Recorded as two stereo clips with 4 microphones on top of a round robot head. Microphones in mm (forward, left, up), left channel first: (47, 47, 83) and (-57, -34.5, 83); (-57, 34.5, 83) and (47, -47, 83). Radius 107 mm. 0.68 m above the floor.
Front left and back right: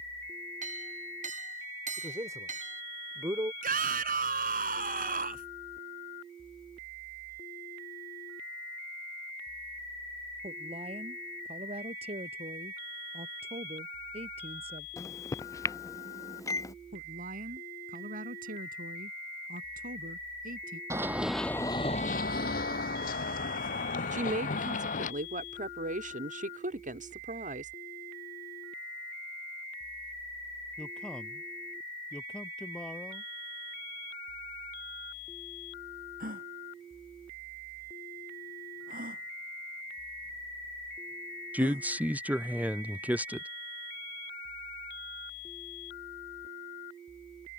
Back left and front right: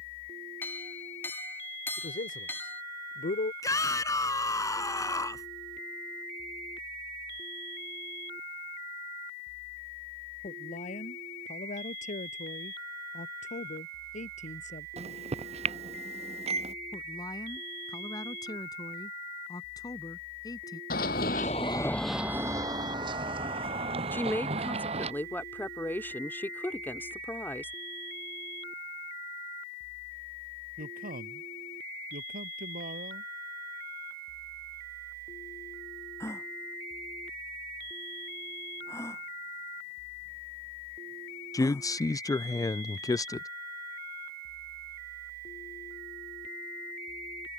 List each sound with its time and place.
0.6 s a clink: 145° right
2.0 s a man speaking: 150° left
3.6 s a shout: 150° right
10.4 s a woman speaking: 175° left
15.0 s a microwave: 25° right
16.9 s a woman speaking: 155° right
20.9 s running footsteps: 150° left; by 25.1 s 10° left
24.1 s a woman speaking: 145° right
30.8 s a man speaking: 45° right
36.2 s a gasp: 145° right
41.5 s a man speaking: 155° left